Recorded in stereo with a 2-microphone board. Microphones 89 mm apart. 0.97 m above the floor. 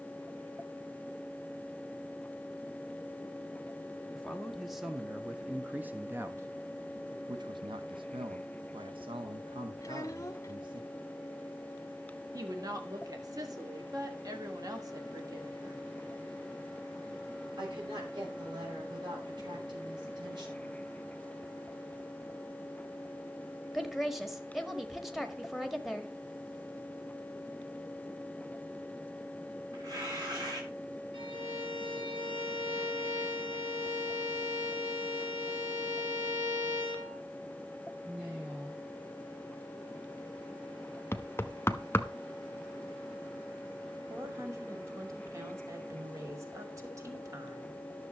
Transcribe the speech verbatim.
Followed his summoner with increasing doubt, which was not dispelled by a solemn commentary from Cicely. He would not look at Cicely, but everyone else had forgiven her. I could not get the letter without attracting his attention. Good gracious, it will be pitch dark before I get there. four hundred twenty pounds had been raised up to tea time.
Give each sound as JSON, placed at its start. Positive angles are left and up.
{"t": 4.1, "sound": "a man speaking", "side_deg": 5, "distance_m": 2.0}
{"t": 9.8, "sound": "a child speaking", "side_deg": 35, "distance_m": 1.4}
{"t": 12.3, "sound": "a woman speaking", "side_deg": -45, "distance_m": 2.0}
{"t": 17.6, "sound": "a woman speaking", "side_deg": -55, "distance_m": 6.5}
{"t": 23.7, "sound": "a woman speaking", "side_deg": 0, "distance_m": 1.7}
{"t": 29.7, "sound": "tearing paper", "side_deg": -45, "distance_m": 8.5}
{"t": 31.1, "sound": "a violin", "side_deg": -80, "distance_m": 3.5}
{"t": 38.0, "sound": "a woman speaking", "side_deg": -20, "distance_m": 8.5}
{"t": 41.1, "sound": "knocking", "side_deg": 25, "distance_m": 0.9}
{"t": 44.1, "sound": "a woman speaking", "side_deg": -35, "distance_m": 3.0}